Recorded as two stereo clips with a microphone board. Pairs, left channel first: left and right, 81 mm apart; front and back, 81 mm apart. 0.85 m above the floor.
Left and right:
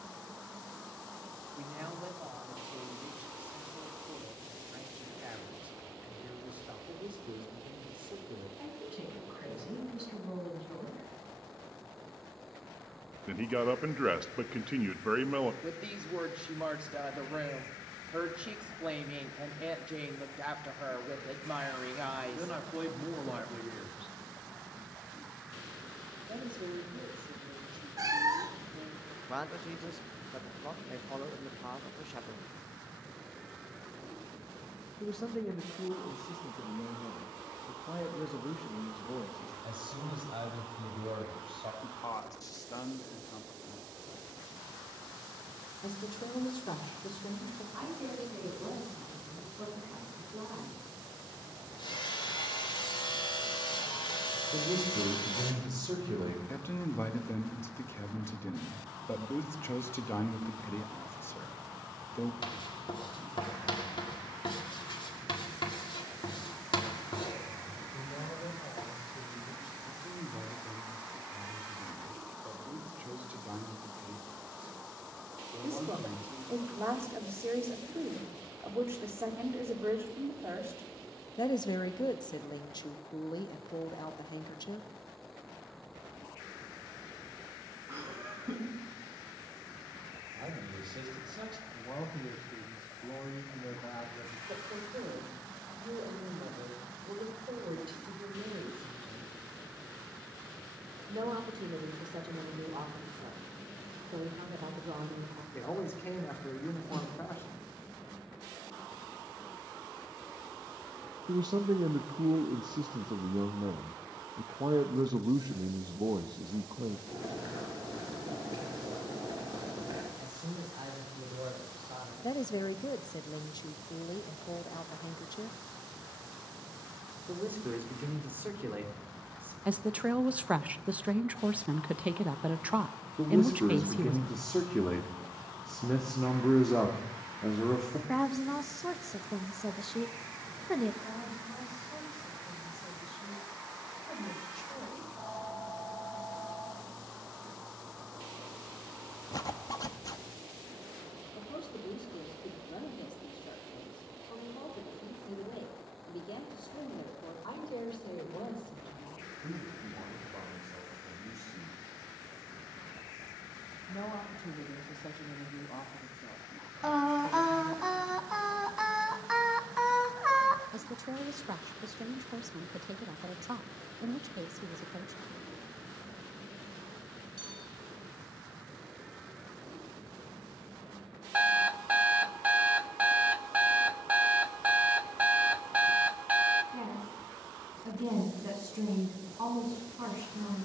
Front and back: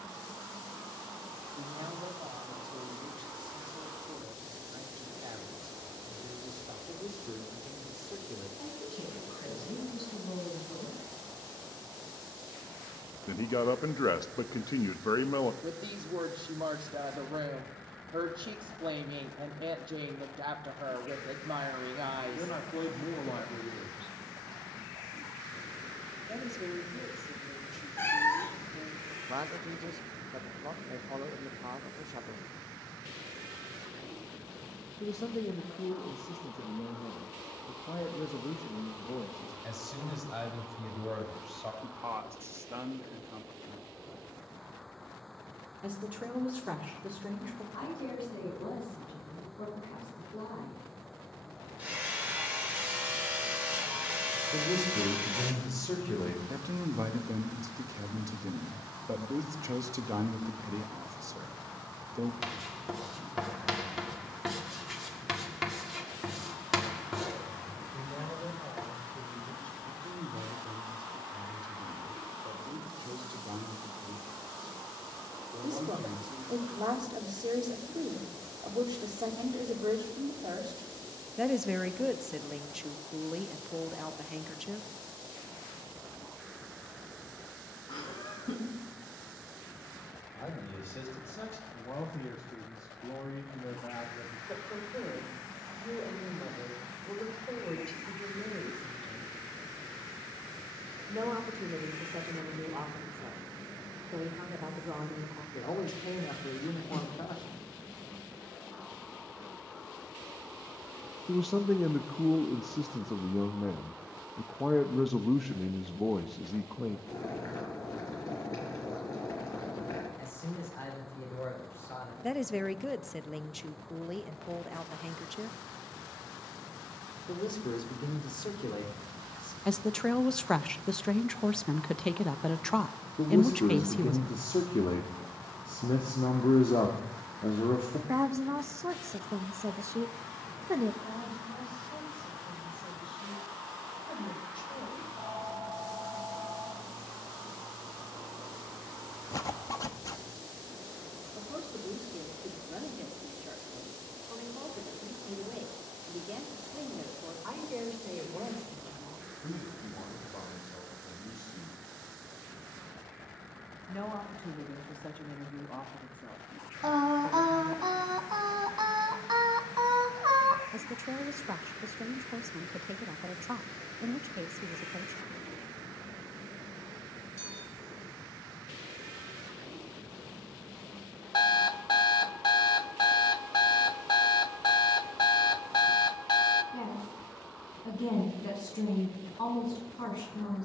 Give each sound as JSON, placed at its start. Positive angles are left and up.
{"t": 1.6, "sound": "a man speaking", "azimuth_deg": -160, "distance_m": 2.5}
{"t": 6.9, "sound": "a man speaking", "azimuth_deg": -90, "distance_m": 2.0}
{"t": 8.6, "sound": "a woman speaking", "azimuth_deg": -15, "distance_m": 8.0}
{"t": 13.3, "sound": "a man speaking", "azimuth_deg": -15, "distance_m": 0.6}
{"t": 15.6, "sound": "a woman speaking", "azimuth_deg": -165, "distance_m": 1.7}
{"t": 22.4, "sound": "a man speaking", "azimuth_deg": -10, "distance_m": 1.7}
{"t": 26.3, "sound": "a woman speaking", "azimuth_deg": -90, "distance_m": 2.0}
{"t": 28.0, "sound": "a cat meowing", "azimuth_deg": -55, "distance_m": 0.6}
{"t": 29.3, "sound": "a man speaking", "azimuth_deg": -175, "distance_m": 0.7}
{"t": 35.0, "sound": "a man speaking", "azimuth_deg": 5, "distance_m": 1.2}
{"t": 39.6, "sound": "a man speaking", "azimuth_deg": -90, "distance_m": 3.5}
{"t": 41.8, "sound": "a man speaking", "azimuth_deg": 125, "distance_m": 1.5}
{"t": 45.8, "sound": "a woman speaking", "azimuth_deg": 110, "distance_m": 2.0}
{"t": 47.7, "sound": "a woman speaking", "azimuth_deg": -20, "distance_m": 9.5}
{"t": 51.8, "sound": "hammering", "azimuth_deg": 105, "distance_m": 2.5}
{"t": 54.5, "sound": "a man speaking", "azimuth_deg": -50, "distance_m": 3.0}
{"t": 56.5, "sound": "a man speaking", "azimuth_deg": 145, "distance_m": 1.3}
{"t": 62.4, "sound": "writing", "azimuth_deg": 95, "distance_m": 2.5}
{"t": 67.9, "sound": "a man speaking", "azimuth_deg": 75, "distance_m": 3.0}
{"t": 69.8, "sound": "a man speaking", "azimuth_deg": -160, "distance_m": 2.5}
{"t": 75.6, "sound": "a woman speaking", "azimuth_deg": -150, "distance_m": 2.5}
{"t": 81.4, "sound": "a woman speaking", "azimuth_deg": 100, "distance_m": 1.1}
{"t": 87.9, "sound": "laughter", "azimuth_deg": -30, "distance_m": 7.0}
{"t": 90.3, "sound": "a man speaking", "azimuth_deg": -60, "distance_m": 4.5}
{"t": 91.7, "sound": "a man speaking", "azimuth_deg": 35, "distance_m": 1.6}
{"t": 94.5, "sound": "a woman speaking", "azimuth_deg": -80, "distance_m": 3.5}
{"t": 101.1, "sound": "a woman speaking", "azimuth_deg": -115, "distance_m": 2.5}
{"t": 105.5, "sound": "a man speaking", "azimuth_deg": 30, "distance_m": 2.0}
{"t": 106.9, "sound": "a snare drum", "azimuth_deg": -75, "distance_m": 4.0}
{"t": 111.3, "sound": "a man speaking", "azimuth_deg": -90, "distance_m": 0.7}
{"t": 117.1, "sound": "boiling", "azimuth_deg": -45, "distance_m": 5.0}
{"t": 120.2, "sound": "a man speaking", "azimuth_deg": -60, "distance_m": 3.5}
{"t": 122.2, "sound": "a woman speaking", "azimuth_deg": 95, "distance_m": 0.6}
{"t": 127.3, "sound": "a man speaking", "azimuth_deg": -25, "distance_m": 1.9}
{"t": 129.7, "sound": "a woman speaking", "azimuth_deg": -65, "distance_m": 0.6}
{"t": 133.2, "sound": "a man speaking", "azimuth_deg": 5, "distance_m": 1.4}
{"t": 138.1, "sound": "a woman speaking", "azimuth_deg": 180, "distance_m": 0.8}
{"t": 141.0, "sound": "a woman speaking", "azimuth_deg": 5, "distance_m": 5.0}
{"t": 145.0, "sound": "a phone ringing", "azimuth_deg": 0, "distance_m": 7.5}
{"t": 149.3, "sound": "a zipper", "azimuth_deg": 50, "distance_m": 0.9}
{"t": 151.3, "sound": "a woman speaking", "azimuth_deg": 105, "distance_m": 2.5}
{"t": 157.4, "sound": "a woman speaking", "azimuth_deg": 95, "distance_m": 3.0}
{"t": 159.4, "sound": "a man speaking", "azimuth_deg": -40, "distance_m": 5.0}
{"t": 163.9, "sound": "a woman speaking", "azimuth_deg": 70, "distance_m": 1.7}
{"t": 166.8, "sound": "singing", "azimuth_deg": -170, "distance_m": 1.2}
{"t": 170.7, "sound": "a woman speaking", "azimuth_deg": -125, "distance_m": 0.8}
{"t": 177.4, "sound": "a bell", "azimuth_deg": -60, "distance_m": 4.0}
{"t": 181.3, "sound": "an alarm clock", "azimuth_deg": -20, "distance_m": 0.5}
{"t": 186.7, "sound": "a woman speaking", "azimuth_deg": -40, "distance_m": 7.5}